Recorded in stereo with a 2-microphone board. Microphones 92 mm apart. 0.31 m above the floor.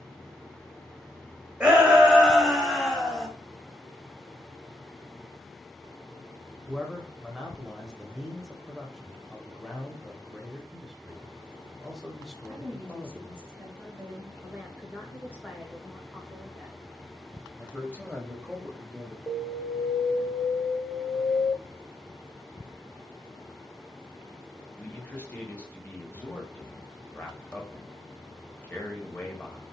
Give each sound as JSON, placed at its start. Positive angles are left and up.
{"t": 1.6, "sound": "a shout", "side_deg": -15, "distance_m": 1.2}
{"t": 6.7, "sound": "a man speaking", "side_deg": -5, "distance_m": 0.9}
{"t": 12.5, "sound": "a woman speaking", "side_deg": -25, "distance_m": 1.7}
{"t": 14.4, "sound": "a woman speaking", "side_deg": -15, "distance_m": 1.0}
{"t": 17.6, "sound": "a man speaking", "side_deg": -20, "distance_m": 0.9}
{"t": 19.3, "sound": "an alarm", "side_deg": 25, "distance_m": 1.0}
{"t": 24.8, "sound": "a man speaking", "side_deg": 20, "distance_m": 0.9}